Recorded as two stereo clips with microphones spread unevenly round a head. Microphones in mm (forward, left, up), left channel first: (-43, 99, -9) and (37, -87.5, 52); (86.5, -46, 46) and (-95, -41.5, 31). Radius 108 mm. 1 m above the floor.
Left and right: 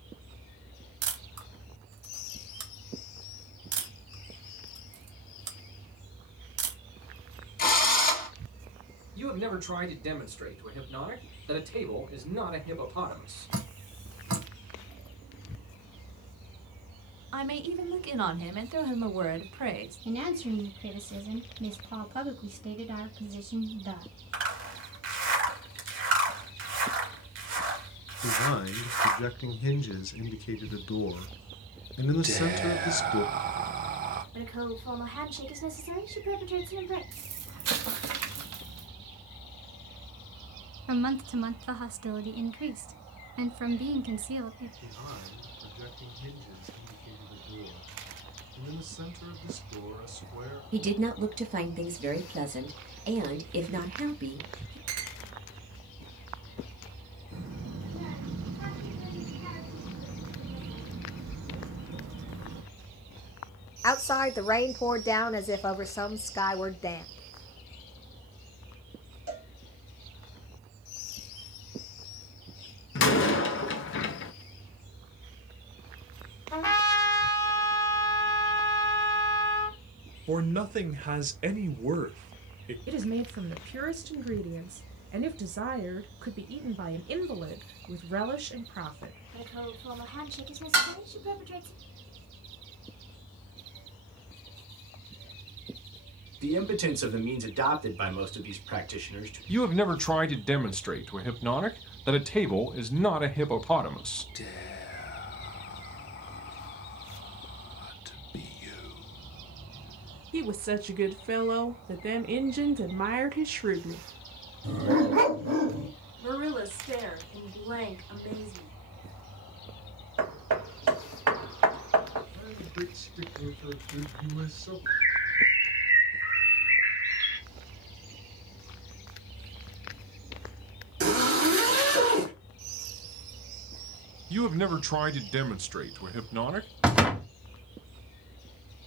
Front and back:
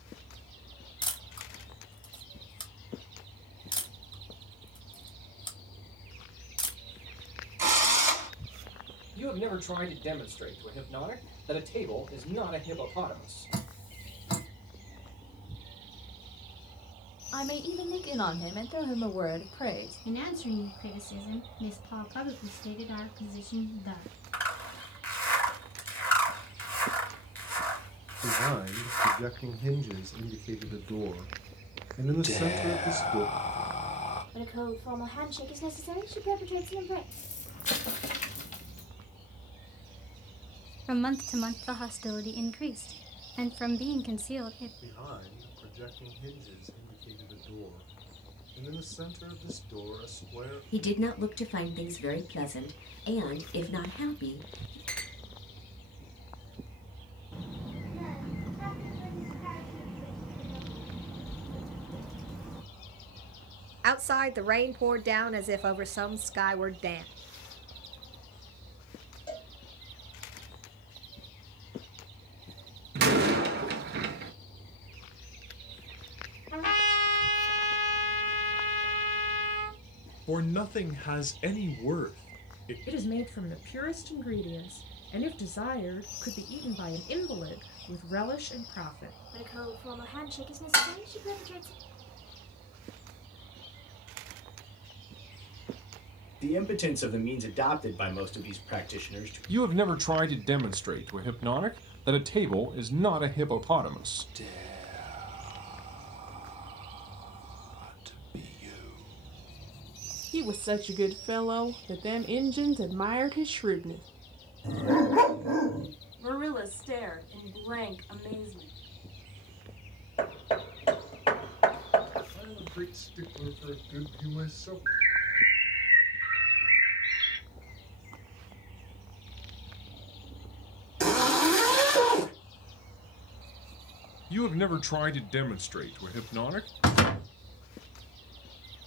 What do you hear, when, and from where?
1.0 s a camera shutter: 65° right, 1.4 m
7.6 s a drill: 105° left, 1.3 m
9.2 s a man speaking: 55° right, 3 m
13.5 s dripping: 65° right, 2.5 m
17.3 s a woman speaking: 70° right, 0.8 m
20.1 s a woman speaking: 5° right, 1.2 m
24.3 s a zipper: 80° right, 2.5 m
28.2 s a man speaking: 100° left, 0.5 m
32.2 s whispering: 25° right, 0.6 m
34.3 s a woman speaking: 65° right, 3 m
37.1 s an explosion: 55° right, 1.1 m
40.9 s a woman speaking: 90° right, 0.8 m
44.8 s a man speaking: 75° right, 2.5 m
50.7 s a woman speaking: 10° right, 1.3 m
54.9 s a clink: 85° right, 0.7 m
57.3 s a child speaking: 90° right, 0.8 m
63.8 s a woman speaking: 175° left, 0.5 m
69.3 s a cowbell: 70° right, 2 m
73.0 s a door slam: 140° left, 0.6 m
76.5 s a trumpet: 50° left, 1.2 m
80.3 s a man speaking: 10° right, 0.8 m
82.9 s a woman speaking: 25° right, 0.6 m
89.3 s a woman speaking: 90° right, 2.5 m
90.7 s dishes clattering: 80° right, 3 m
96.4 s a man speaking: 55° right, 2 m
99.5 s a man speaking: 160° left, 0.6 m
104.3 s whispering: 125° left, 0.8 m
110.3 s a woman speaking: 120° right, 0.6 m
114.6 s a dog barking: 75° right, 2.5 m
116.2 s a woman speaking: 85° right, 3 m
120.2 s hammering: 60° right, 1.2 m
122.3 s a man speaking: 70° right, 3.5 m
124.9 s a bird: 160° right, 0.7 m
131.0 s a zipper: 85° right, 2.5 m
134.3 s a man speaking: 30° right, 0.5 m
136.8 s a door slam: 15° left, 0.8 m